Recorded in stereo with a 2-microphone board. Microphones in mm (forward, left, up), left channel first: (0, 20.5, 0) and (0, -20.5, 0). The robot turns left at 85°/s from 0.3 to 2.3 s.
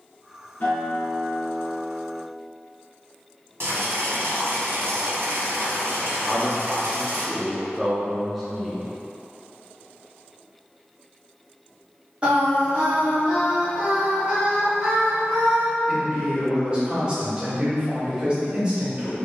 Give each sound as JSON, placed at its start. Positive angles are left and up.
{"t": 0.6, "sound": "a guitar", "azimuth_deg": 95, "distance_m": 1.1}
{"t": 3.6, "sound": "boiling", "side_deg": -65, "distance_m": 0.8}
{"t": 6.2, "sound": "a man speaking", "side_deg": 0, "distance_m": 0.6}
{"t": 12.2, "sound": "singing", "side_deg": -25, "distance_m": 1.7}
{"t": 15.9, "sound": "a man speaking", "side_deg": -25, "distance_m": 1.9}